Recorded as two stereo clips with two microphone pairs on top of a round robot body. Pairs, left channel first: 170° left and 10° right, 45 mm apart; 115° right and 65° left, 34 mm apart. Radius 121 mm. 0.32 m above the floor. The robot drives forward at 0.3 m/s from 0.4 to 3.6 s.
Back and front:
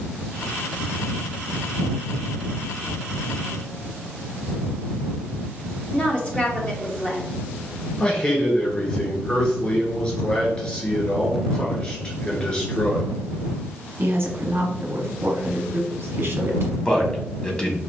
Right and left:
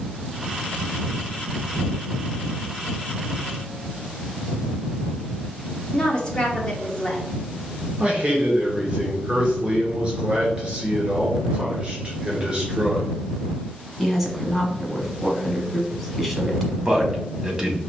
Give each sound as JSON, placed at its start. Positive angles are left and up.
{"t": 5.9, "sound": "a woman speaking", "azimuth_deg": -165, "distance_m": 1.4}
{"t": 8.0, "sound": "a man speaking", "azimuth_deg": 130, "distance_m": 1.7}
{"t": 14.0, "sound": "a woman speaking", "azimuth_deg": -20, "distance_m": 1.1}
{"t": 16.9, "sound": "a man speaking", "azimuth_deg": 135, "distance_m": 1.4}